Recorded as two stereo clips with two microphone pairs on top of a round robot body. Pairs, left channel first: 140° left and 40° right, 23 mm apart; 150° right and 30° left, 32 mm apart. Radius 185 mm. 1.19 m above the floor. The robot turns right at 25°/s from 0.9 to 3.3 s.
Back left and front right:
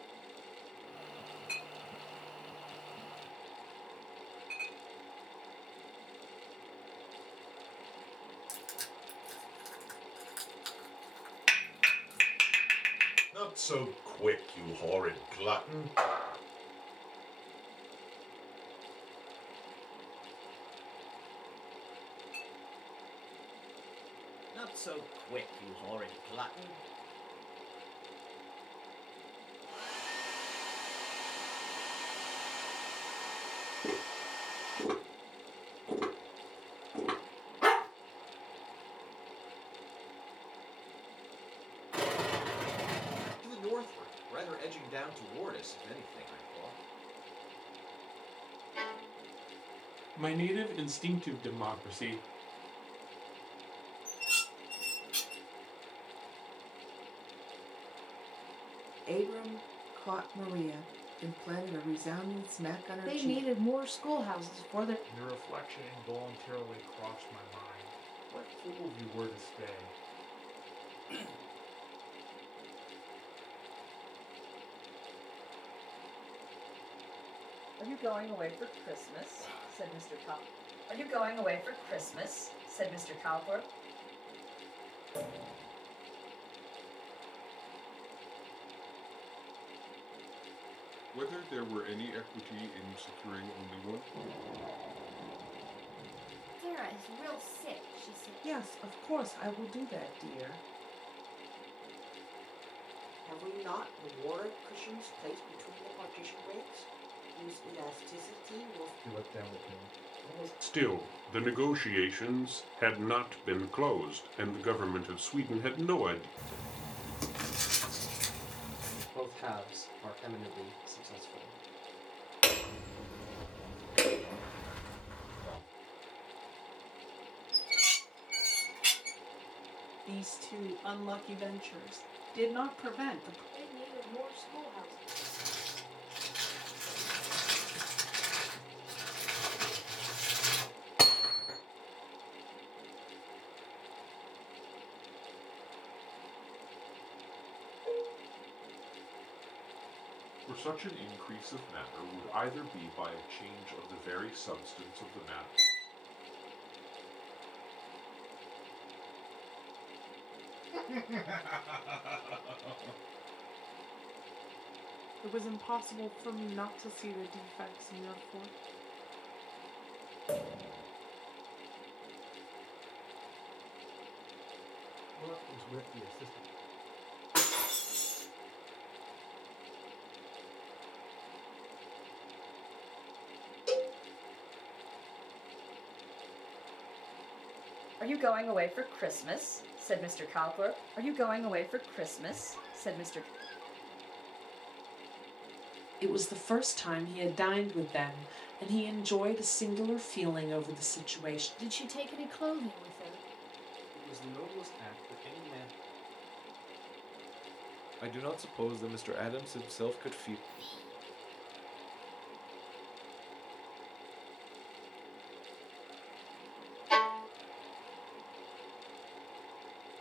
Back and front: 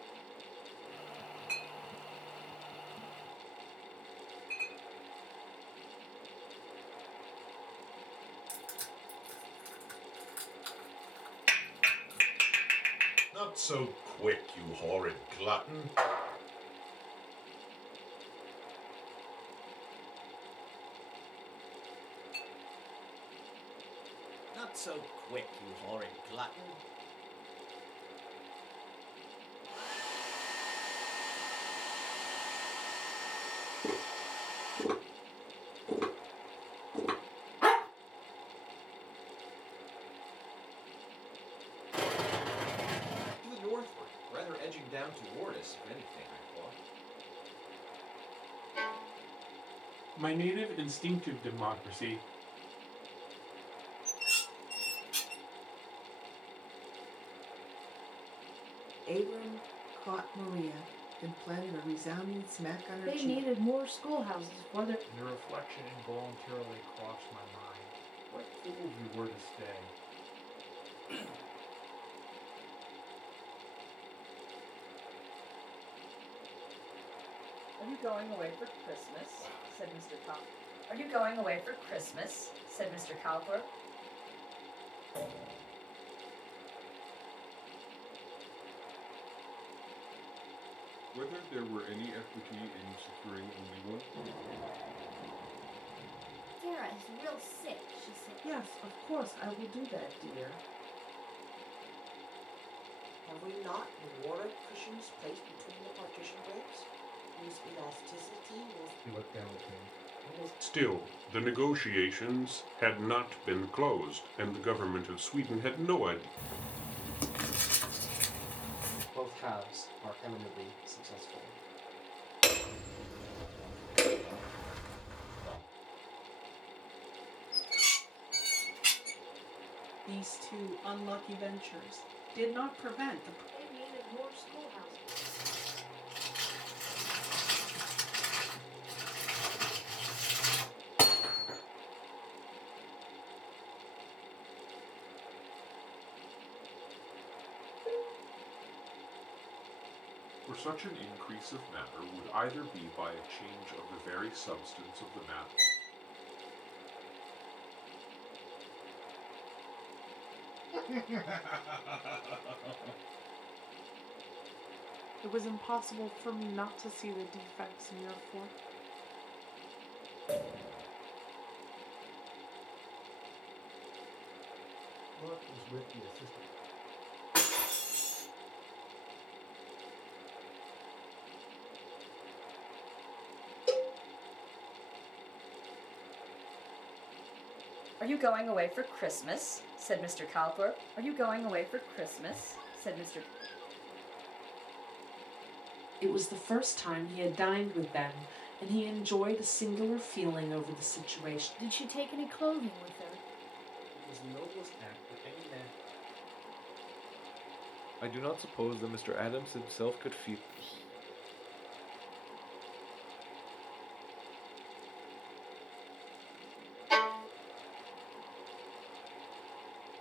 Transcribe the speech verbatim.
Not so quick, you horrid glutton. Not so quick, you horrid glutton. Rather edging down toward us, if anything, I thought. My native instinctive democracy. Abram caught Maria and planted a resounding smack on her they cheek. They needed more schoolhouses for their... Your reflection involuntarily crossed my mind. What fools you were to stay. Are you going away for Christmas? Said Mister Cal. Are you going away for Christmas? Said Mister Calthorpe. Whether there were any equity in securing a new one? Dara is real sick, she said. Yes, of course, I will do that, dear. Have we not rewarded cushions placed between the partition breaks? Whose elasticity was... He looked down at him. Still, the negotiations had not been closed, and the government of Sweden had no idea. Both halves are eminently successful. These two unlucky ventures did not prevent the... They needed more schoolhouses. For such an increase of matter would either be by a change of the very substance of the matter. It was impossible for me not to see the defects in your fort. What was with the assistant? Are you going away for Christmas? Said Mister Calthorpe. Are you going away for Christmas? Said Mister It was the first time he had dined with them, and he enjoyed a singular feeling over the situation. Did she take any clothing with her? It was the noblest act that any man... I do not suppose that Mister Adams himself could feel...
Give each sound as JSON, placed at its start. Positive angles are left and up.
{"t": 1.5, "sound": "a clink", "azimuth_deg": -25, "distance_m": 1.7}
{"t": 8.5, "sound": "crushing", "azimuth_deg": 35, "distance_m": 1.4}
{"t": 11.5, "sound": "a clap", "azimuth_deg": 30, "distance_m": 0.8}
{"t": 13.3, "sound": "a man speaking", "azimuth_deg": 95, "distance_m": 1.2}
{"t": 16.0, "sound": "a clap", "azimuth_deg": -5, "distance_m": 1.5}
{"t": 22.3, "sound": "a clink", "azimuth_deg": 15, "distance_m": 1.9}
{"t": 24.5, "sound": "a man speaking", "azimuth_deg": 125, "distance_m": 0.8}
{"t": 29.6, "sound": "a hair dryer", "azimuth_deg": -115, "distance_m": 0.7}
{"t": 33.8, "sound": "tapping", "azimuth_deg": -40, "distance_m": 1.2}
{"t": 37.6, "sound": "a dog barking", "azimuth_deg": 170, "distance_m": 1.0}
{"t": 41.9, "sound": "a rattle", "azimuth_deg": -30, "distance_m": 1.7}
{"t": 43.4, "sound": "a man speaking", "azimuth_deg": 95, "distance_m": 0.9}
{"t": 48.7, "sound": "a violin", "azimuth_deg": 140, "distance_m": 0.6}
{"t": 50.2, "sound": "a man speaking", "azimuth_deg": 35, "distance_m": 0.9}
{"t": 54.0, "sound": "dishes clattering", "azimuth_deg": 125, "distance_m": 0.8}
{"t": 59.1, "sound": "a woman speaking", "azimuth_deg": -20, "distance_m": 0.6}
{"t": 63.1, "sound": "a woman speaking", "azimuth_deg": 70, "distance_m": 0.8}
{"t": 65.1, "sound": "a man speaking", "azimuth_deg": 80, "distance_m": 1.1}
{"t": 71.1, "sound": "throat clearing", "azimuth_deg": 160, "distance_m": 0.6}
{"t": 77.8, "sound": "a woman speaking", "azimuth_deg": 30, "distance_m": 0.8}
{"t": 79.4, "sound": "whispering", "azimuth_deg": 60, "distance_m": 0.7}
{"t": 80.9, "sound": "a woman speaking", "azimuth_deg": 20, "distance_m": 1.7}
{"t": 85.1, "sound": "a pop", "azimuth_deg": 20, "distance_m": 0.9}
{"t": 91.1, "sound": "a man speaking", "azimuth_deg": 75, "distance_m": 0.7}
{"t": 94.1, "sound": "an explosion", "azimuth_deg": 5, "distance_m": 1.3}
{"t": 96.6, "sound": "a woman speaking", "azimuth_deg": -10, "distance_m": 1.0}
{"t": 98.4, "sound": "a woman speaking", "azimuth_deg": 70, "distance_m": 0.7}
{"t": 103.3, "sound": "a woman speaking", "azimuth_deg": -15, "distance_m": 1.3}
{"t": 109.0, "sound": "a man speaking", "azimuth_deg": 30, "distance_m": 1.4}
{"t": 110.6, "sound": "a man speaking", "azimuth_deg": -30, "distance_m": 0.7}
{"t": 116.4, "sound": "writing", "azimuth_deg": -140, "distance_m": 0.5}
{"t": 119.2, "sound": "a man speaking", "azimuth_deg": -20, "distance_m": 0.9}
{"t": 122.4, "sound": "hammering", "azimuth_deg": 135, "distance_m": 0.6}
{"t": 127.5, "sound": "dishes clattering", "azimuth_deg": -15, "distance_m": 0.7}
{"t": 130.1, "sound": "a woman speaking", "azimuth_deg": 5, "distance_m": 1.7}
{"t": 133.5, "sound": "a woman speaking", "azimuth_deg": -15, "distance_m": 1.4}
{"t": 135.1, "sound": "crumpling", "azimuth_deg": 15, "distance_m": 2.0}
{"t": 141.0, "sound": "hammering", "azimuth_deg": -175, "distance_m": 1.0}
{"t": 147.8, "sound": "dishes clattering", "azimuth_deg": -45, "distance_m": 0.9}
{"t": 150.5, "sound": "a man speaking", "azimuth_deg": 115, "distance_m": 0.9}
{"t": 155.6, "sound": "a violin", "azimuth_deg": 40, "distance_m": 1.1}
{"t": 160.7, "sound": "laughter", "azimuth_deg": -70, "distance_m": 0.5}
{"t": 165.2, "sound": "a woman speaking", "azimuth_deg": 165, "distance_m": 0.5}
{"t": 170.3, "sound": "a pop", "azimuth_deg": 95, "distance_m": 0.5}
{"t": 175.2, "sound": "a man speaking", "azimuth_deg": 90, "distance_m": 1.1}
{"t": 177.3, "sound": "breaking glass", "azimuth_deg": 155, "distance_m": 0.5}
{"t": 183.7, "sound": "a cowbell", "azimuth_deg": 65, "distance_m": 1.0}
{"t": 188.0, "sound": "a woman speaking", "azimuth_deg": -60, "distance_m": 0.7}
{"t": 191.0, "sound": "a woman speaking", "azimuth_deg": 30, "distance_m": 0.6}
{"t": 192.3, "sound": "a squeak", "azimuth_deg": -25, "distance_m": 1.1}
{"t": 196.0, "sound": "a woman speaking", "azimuth_deg": 70, "distance_m": 1.0}
{"t": 201.6, "sound": "a woman speaking", "azimuth_deg": -140, "distance_m": 0.6}
{"t": 203.9, "sound": "a man speaking", "azimuth_deg": -5, "distance_m": 1.3}
{"t": 208.0, "sound": "a man speaking", "azimuth_deg": -140, "distance_m": 0.5}
{"t": 210.5, "sound": "whispering", "azimuth_deg": 15, "distance_m": 1.2}
{"t": 216.9, "sound": "a violin", "azimuth_deg": 130, "distance_m": 0.6}